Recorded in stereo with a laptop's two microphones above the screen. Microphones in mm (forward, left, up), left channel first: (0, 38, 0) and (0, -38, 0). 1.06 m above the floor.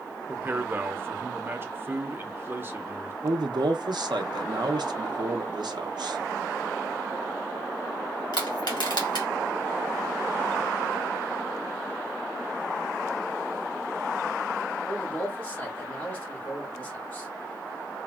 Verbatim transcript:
Prepare thou for him a magic food and place it here. Oh, the doleful sight that now is to behold in this house. Oh, the doleful sight that now is to behold in this house.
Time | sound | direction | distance
0.3 | a man speaking | 30° right (ahead or behind) | 0.6 m
3.2 | a man speaking | 75° right (ahead or behind) | 0.5 m
8.3 | crushing | 80° left | 1.6 m
14.9 | a man speaking | 20° left (ahead or behind) | 1.2 m